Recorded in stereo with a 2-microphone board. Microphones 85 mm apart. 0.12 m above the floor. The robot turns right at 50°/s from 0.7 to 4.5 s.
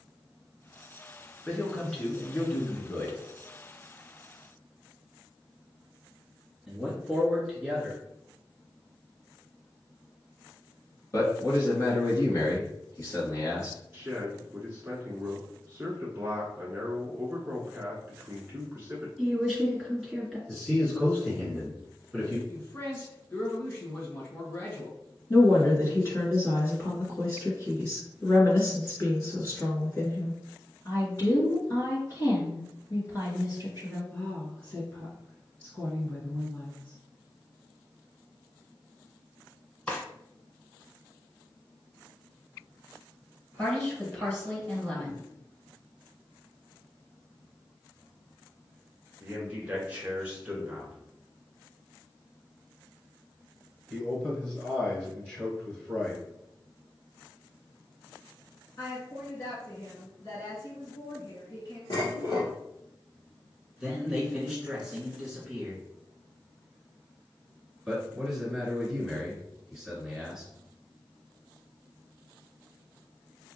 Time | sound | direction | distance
1.5 | a man speaking | 5° left (ahead or behind) | 1.1 m
6.7 | a man speaking | centre (ahead or behind) | 1.7 m
11.1 | a man speaking | 40° left (ahead or behind) | 1.8 m
13.9 | a man speaking | 25° right (ahead or behind) | 1.1 m
19.2 | a woman speaking | centre (ahead or behind) | 1.8 m
20.5 | a man speaking | 10° left (ahead or behind) | 1.4 m
22.5 | a man speaking | 30° left (ahead or behind) | 1.1 m
25.3 | a woman speaking | 35° left (ahead or behind) | 1.6 m
30.9 | a woman speaking | 40° left (ahead or behind) | 1.7 m
34.1 | a woman speaking | 25° left (ahead or behind) | 1.2 m
39.9 | a drawer | 15° left (ahead or behind) | 1.6 m
43.6 | a woman speaking | 25° left (ahead or behind) | 1.8 m
49.2 | a man speaking | 15° right (ahead or behind) | 1.2 m
53.9 | a man speaking | 10° left (ahead or behind) | 1.5 m
58.8 | a woman speaking | 40° left (ahead or behind) | 1.3 m
61.9 | dishes clattering | 55° left (ahead or behind) | 1.6 m
63.8 | a man speaking | 10° right (ahead or behind) | 1.5 m
67.9 | a man speaking | 5° right (ahead or behind) | 1.9 m